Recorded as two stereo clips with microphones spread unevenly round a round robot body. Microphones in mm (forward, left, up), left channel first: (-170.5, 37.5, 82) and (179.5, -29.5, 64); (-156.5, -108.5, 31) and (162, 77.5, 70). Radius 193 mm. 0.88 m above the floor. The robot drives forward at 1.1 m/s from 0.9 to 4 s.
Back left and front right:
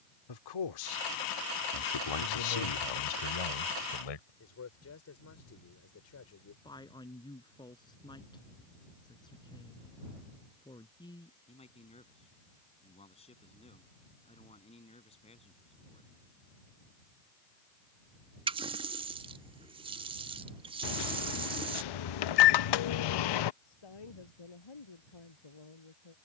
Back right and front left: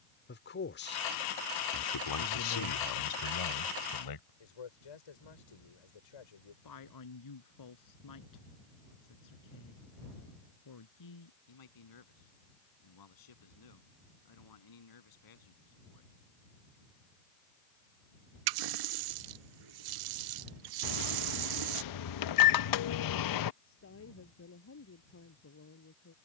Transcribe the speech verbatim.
Of course. I should like to see how Mister Young can make... is worth just as much to you as the treasure you... Spy on you, false knight, said Sir Kay. For he... You might be nervous, and while the ship is new, I don't want any nervous passengers. Stein has been a hundred times alone with her.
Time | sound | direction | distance
0.3 | a man speaking | 150° left | ?
1.7 | a man speaking | 175° left | ?
4.4 | a man speaking | 140° right | ?
6.6 | a woman speaking | 110° right | ?
11.5 | a man speaking | 115° right | ?
18.5 | a running tap | 65° left | ?
20.8 | a microwave | straight behind | ?
23.6 | a woman speaking | 155° left | ?